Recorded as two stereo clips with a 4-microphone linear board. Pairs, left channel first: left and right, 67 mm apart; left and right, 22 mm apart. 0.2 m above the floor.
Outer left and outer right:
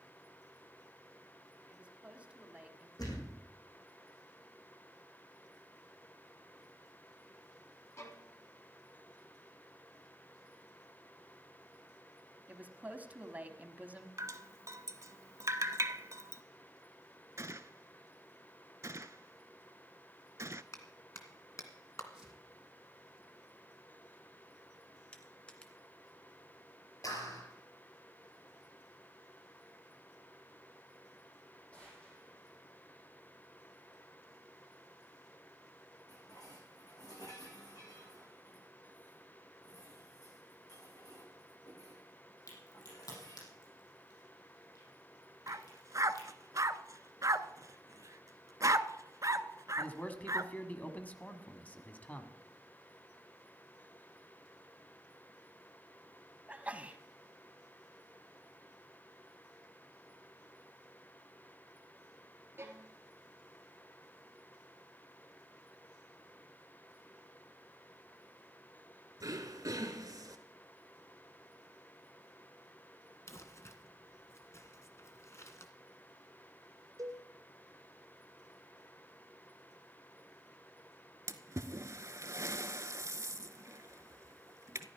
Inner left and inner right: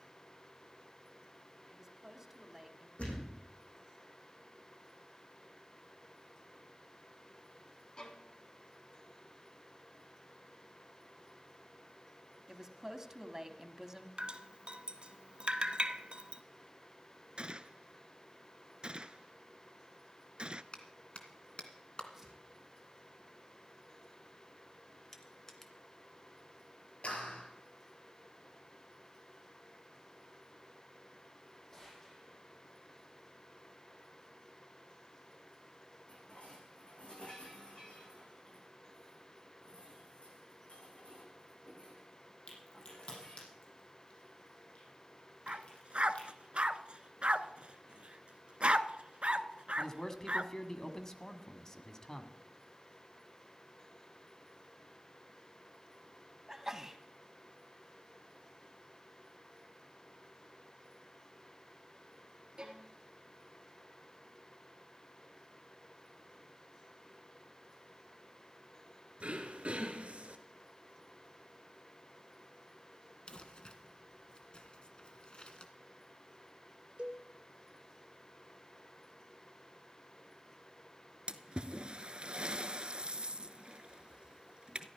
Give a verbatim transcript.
It was close to a lake. It was close to a lake in bosom. His worst people feared the open scornfulness of his tongue.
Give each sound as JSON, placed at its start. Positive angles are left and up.
{"t": 1.7, "sound": "a woman speaking", "side_deg": -20, "distance_m": 1.2}
{"t": 3.0, "sound": "a thud", "side_deg": 75, "distance_m": 6.0}
{"t": 8.0, "sound": "a violin", "side_deg": 45, "distance_m": 2.0}
{"t": 12.5, "sound": "a woman speaking", "side_deg": -25, "distance_m": 1.2}
{"t": 14.2, "sound": "dripping", "side_deg": -55, "distance_m": 0.8}
{"t": 17.4, "sound": "a gunshot", "side_deg": -50, "distance_m": 0.6}
{"t": 20.7, "sound": "a clap", "side_deg": 50, "distance_m": 2.5}
{"t": 22.1, "sound": "tearing paper", "side_deg": -10, "distance_m": 4.0}
{"t": 25.1, "sound": "crushing", "side_deg": 20, "distance_m": 2.0}
{"t": 27.0, "sound": "a clap", "side_deg": 60, "distance_m": 4.5}
{"t": 31.7, "sound": "a gunshot", "side_deg": 25, "distance_m": 6.0}
{"t": 36.1, "sound": "dishes clattering", "side_deg": 70, "distance_m": 9.5}
{"t": 42.5, "sound": "a crack", "side_deg": 60, "distance_m": 5.5}
{"t": 45.5, "sound": "a dog barking", "side_deg": -60, "distance_m": 0.7}
{"t": 49.8, "sound": "a man speaking", "side_deg": 25, "distance_m": 1.4}
{"t": 56.5, "sound": "a sneeze", "side_deg": -20, "distance_m": 1.2}
{"t": 62.6, "sound": "a violin", "side_deg": -35, "distance_m": 2.5}
{"t": 69.2, "sound": "throat clearing", "side_deg": -70, "distance_m": 1.6}
{"t": 73.3, "sound": "crumpling", "side_deg": 50, "distance_m": 1.5}
{"t": 77.0, "sound": "a cowbell", "side_deg": -55, "distance_m": 3.0}
{"t": 81.3, "sound": "a splash", "side_deg": -50, "distance_m": 0.8}